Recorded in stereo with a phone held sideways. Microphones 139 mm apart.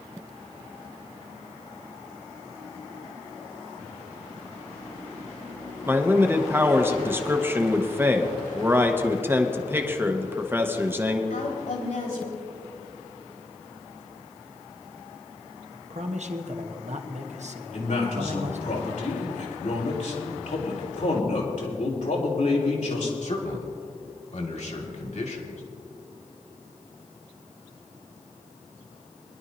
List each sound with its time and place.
5.9 s a man speaking: 15° right (ahead or behind), 0.9 m
11.3 s a woman speaking: 85° left, 4 m
15.7 s a man speaking: 60° right (ahead or behind), 1.0 m
17.7 s a man speaking: 70° left (ahead or behind), 4 m
23.2 s a man speaking: 60° left (ahead or behind), 2.0 m